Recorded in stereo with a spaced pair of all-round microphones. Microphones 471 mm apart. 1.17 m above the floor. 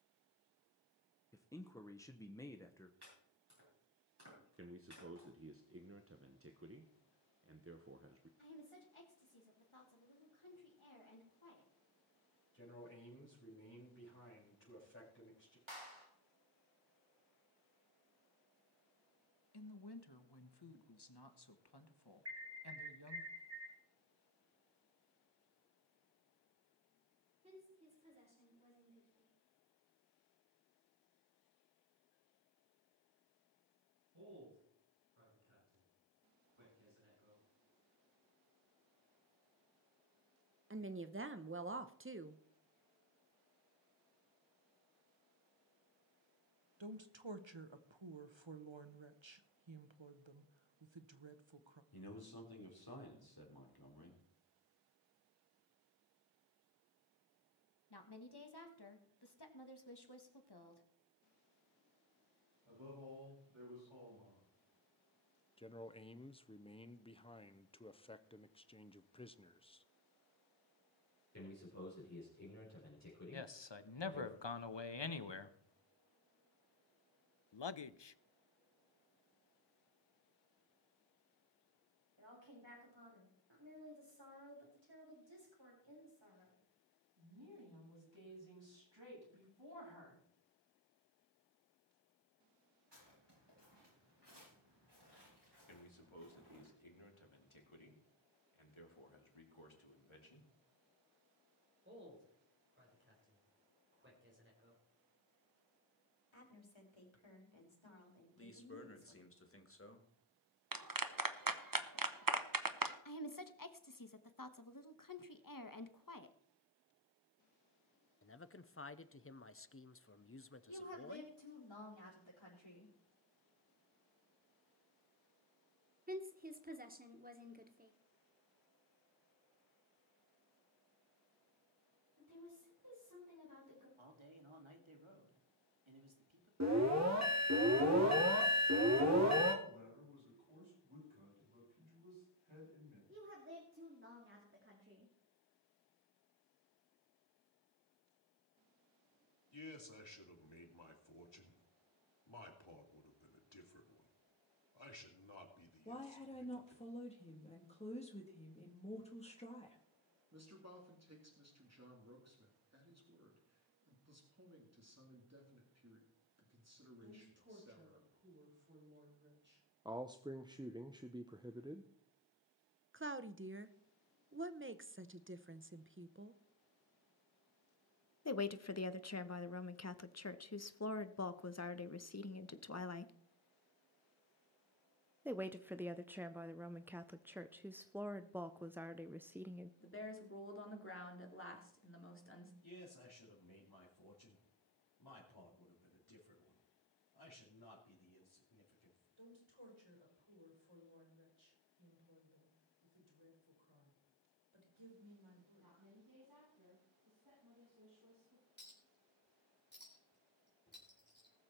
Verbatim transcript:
If inquiry should be made after... Can we suppose that he is ignorant of antiquity, and therefore has... I am in such ecstasies of the thoughts of a little country air and quiet. General Ames remained behind to effect an exchange. In the winter, when food was not so plentiful, and their young... Hence his possession was in good faith. Hold, cried the captain, quick as an echo. And many of them well off, too. Don't torture a poor, forlorn wretch, he implored them with a dreadful cry. He knows something of science, said Montgomery. Not many days after, the stepmother's wish was fulfilled. Above all, there was Alma. General Ames remained behind to effect an exchange of prisoners. Can we suppose that he is ignorant of antiquity? Yes, I'd never have gone away anywhere. Luggage. It all came back upon him. Not merely the sorrow, but the terrible discord in the sorrow. Miriam was gazing straight before her. Can we suppose that he is ignorant of antiquity, and therefore has recourse to invention? Hold, cried the captain, quick as an echo. Abner said they purred and snarled and... Lee Bernard seems to think so. I am in such ecstasies at the thoughts of a little country air and quiet. I never confided to him my schemes for amusement as a boy. You have lived too long out of the country. Hence his possession was in good faith. There was simply something about the girl. All day and all night they rode, and it was the people. The latter was a coarse woodcut of a pugilist's head and neck. You have lived too long out of the country. Yes, I should have made my fortune. My part would have been a different one. I should not be the... Why had I not followed him and closed with him in mortal strife? Mister Boffin takes Mister John Rokesmith at his word, and postponing to some indefinite period the consideration of torture a poor, forlorn wretch. All spring shooting should be prohibited. Cloudy, dear, what makes such a difference in people? They waited for the other chair by the Roman Catholic Church, whose florid bulk was already receding into twilight. They waited for the other chair by the Roman Catholic Church, whose florid bulk was already receding in... The bears rolled on the ground at last in the most uns... Yes, I should have made my fortune. My part would have been a different one. I should not be the insignificant... Don't torture a poor, forlorn wretch, he implored them with a dreadful cry. But give me my word. Not many days after, the stepmother's wish was...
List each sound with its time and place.
1.3 s a man speaking: 5° left (ahead or behind), 0.8 m
3.0 s chopping: 55° right (ahead or behind), 7 m
4.6 s a man speaking: 30° right (ahead or behind), 0.8 m
8.4 s a woman speaking: 80° left, 2.5 m
12.5 s a man speaking: 30° left (ahead or behind), 5 m
15.7 s a clap: 75° right (ahead or behind), 4.5 m
19.5 s a woman speaking: 55° left (ahead or behind), 1.2 m
22.2 s an alarm: 60° right (ahead or behind), 2.5 m
27.4 s a woman speaking: 15° right (ahead or behind), 4.5 m
34.1 s a man speaking: 85° right, 8 m
40.7 s a woman speaking: 30° right (ahead or behind), 0.5 m
46.8 s a woman speaking: 70° right (ahead or behind), 1.0 m
51.9 s a man speaking: 50° left (ahead or behind), 3 m
57.9 s a woman speaking: 55° left (ahead or behind), 1.8 m
62.6 s a man speaking: 75° right (ahead or behind), 6.5 m
65.6 s a man speaking: 10° left (ahead or behind), 0.6 m
71.3 s a man speaking: 35° left (ahead or behind), 4 m
73.3 s a man speaking: 65° left (ahead or behind), 0.9 m
77.5 s a man speaking: 60° left (ahead or behind), 0.6 m
82.2 s a woman speaking: 65° right (ahead or behind), 4 m
87.2 s a woman speaking: 70° right (ahead or behind), 9.5 m
92.9 s footsteps: 60° right (ahead or behind), 9.5 m; by 96.7 s 50° right (ahead or behind), 8.5 m
95.7 s a man speaking: 80° left, 2.5 m
101.8 s a man speaking: 25° right (ahead or behind), 3.5 m
106.3 s a woman speaking: 75° left (ahead or behind), 4 m
108.4 s a man speaking: 25° left (ahead or behind), 1.5 m
110.7 s a clap: 45° right (ahead or behind), 0.8 m
113.0 s a woman speaking: 45° left (ahead or behind), 1.1 m
118.2 s a man speaking: 30° left (ahead or behind), 0.6 m
120.7 s a woman speaking: 60° left (ahead or behind), 4.5 m
126.1 s a woman speaking: 20° right (ahead or behind), 1.3 m
132.2 s a woman speaking: 45° right (ahead or behind), 4.5 m
134.0 s a man speaking: 80° right, 2.5 m
136.6 s an alarm: 35° right (ahead or behind), 2.0 m
139.6 s a man speaking: 80° right, 10 m
143.1 s a woman speaking: 25° right (ahead or behind), 2 m
149.5 s a man speaking: 65° left (ahead or behind), 2.5 m
155.8 s a woman speaking: 15° left (ahead or behind), 1.9 m
160.3 s a man speaking: 35° right (ahead or behind), 2.5 m
167.0 s a woman speaking: 20° right (ahead or behind), 5.5 m
169.8 s a man speaking: 10° right (ahead or behind), 0.6 m
172.9 s a woman speaking: 25° right (ahead or behind), 0.6 m
178.2 s a woman speaking: 35° left (ahead or behind), 0.7 m
185.2 s a woman speaking: 5° right (ahead or behind), 0.5 m
189.8 s a woman speaking: 25° left (ahead or behind), 2.5 m
192.6 s a man speaking: 50° left (ahead or behind), 3 m
199.2 s a woman speaking: 85° right, 4.5 m
205.6 s a woman speaking: 55° right (ahead or behind), 8.5 m
208.6 s a clink: 20° left (ahead or behind), 3.5 m